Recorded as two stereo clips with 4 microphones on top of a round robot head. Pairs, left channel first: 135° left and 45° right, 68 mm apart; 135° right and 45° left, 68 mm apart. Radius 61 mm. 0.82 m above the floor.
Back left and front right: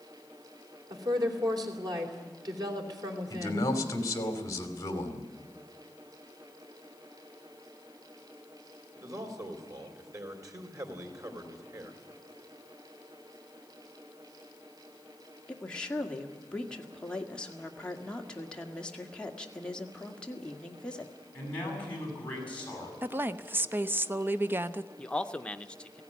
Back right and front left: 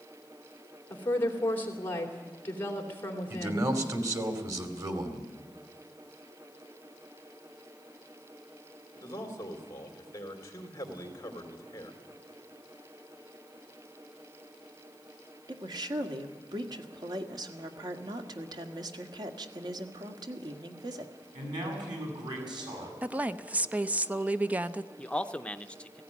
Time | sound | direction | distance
0.9 | a woman speaking | 75° right | 3.5 m
3.3 | a man speaking | 85° left | 3 m
9.0 | a man speaking | 85° right | 3.5 m
15.5 | a woman speaking | 60° left | 1.9 m
21.3 | a man speaking | 60° left | 7.5 m
23.0 | a woman speaking | 10° right | 0.7 m
25.0 | a man speaking | straight behind | 0.7 m